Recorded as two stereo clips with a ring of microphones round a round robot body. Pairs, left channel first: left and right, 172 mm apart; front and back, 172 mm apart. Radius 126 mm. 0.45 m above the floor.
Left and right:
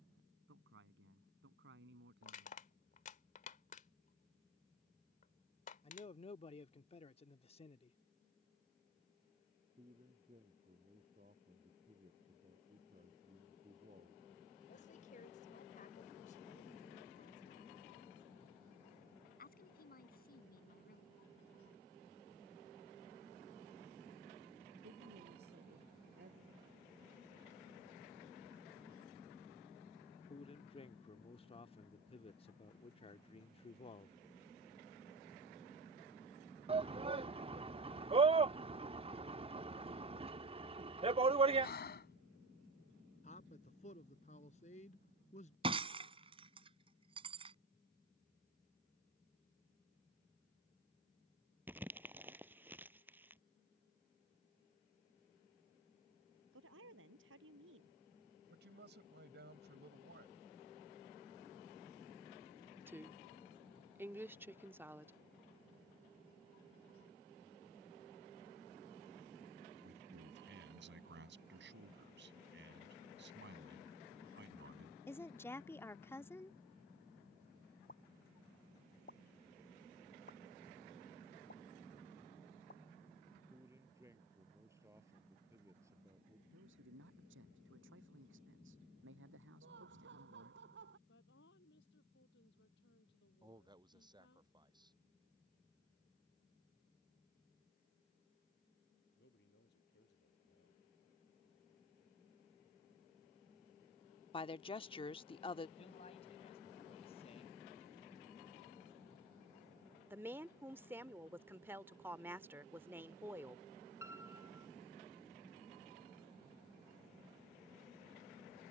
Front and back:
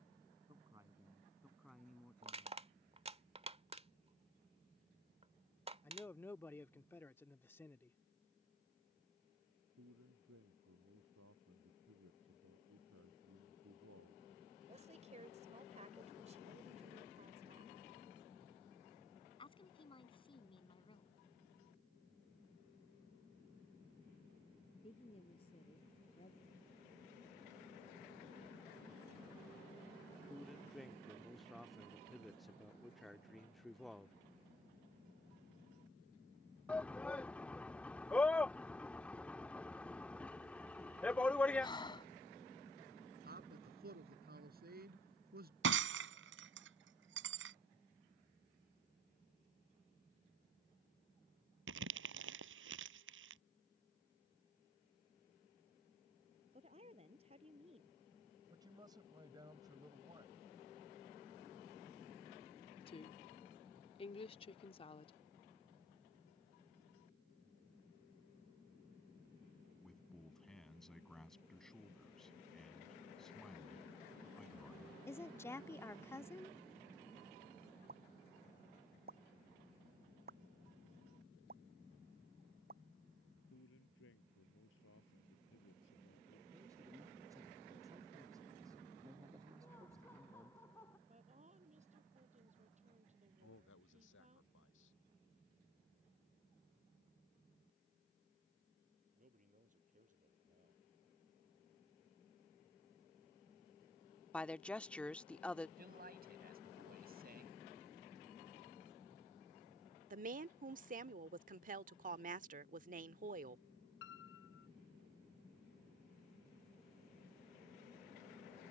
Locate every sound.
0.5 s a man speaking: 105° right; by 2.6 s 80° right
2.2 s crushing: 130° left
5.8 s a man speaking: 70° left
9.8 s a man speaking: 155° right
14.7 s a woman speaking: 135° left
19.4 s a woman speaking: 60° left
24.8 s a woman speaking: 70° right
30.3 s a man speaking: 90° left
36.7 s a shout: 75° right
41.6 s breathing: 65° left
43.2 s a man speaking: 150° left
45.6 s breaking glass: 160° right
51.7 s crumpling: 175° right
56.5 s a woman speaking: 115° right
58.5 s a man speaking: 110° right
62.9 s a woman speaking: 20° right
69.8 s a man speaking: 90° right
75.1 s a woman speaking: 45° left
77.9 s a pop: 150° left
83.5 s a man speaking: 15° right
86.5 s a man speaking: 105° right
89.6 s laughter: 80° right
91.1 s a woman speaking: 130° left
93.4 s a man speaking: 25° right
99.2 s a man speaking: 140° left
104.3 s a woman speaking: 75° left
105.8 s a man speaking: 155° left
110.1 s a woman speaking: 165° right
114.0 s a piano: 15° right